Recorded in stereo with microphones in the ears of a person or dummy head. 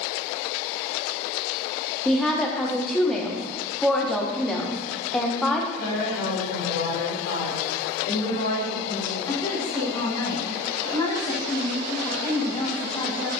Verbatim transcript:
We have at present two males, four adult females, and five... Better animals in the water and fire. And you would like to... I'm going to stay all night.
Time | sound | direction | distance
2.0 | a woman speaking | 5° left (ahead or behind) | 0.6 m
5.8 | a woman speaking | 80° left | 1.9 m
9.3 | a woman speaking | 20° left (ahead or behind) | 1.2 m